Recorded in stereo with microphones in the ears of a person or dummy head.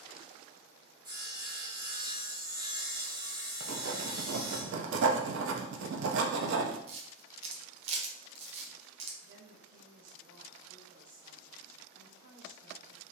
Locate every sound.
1.0 s sawing: 25° right (ahead or behind), 1.0 m
3.6 s writing: 70° right (ahead or behind), 0.6 m
6.9 s a camera shutter: 40° right (ahead or behind), 0.8 m
9.2 s a woman speaking: 75° right (ahead or behind), 0.9 m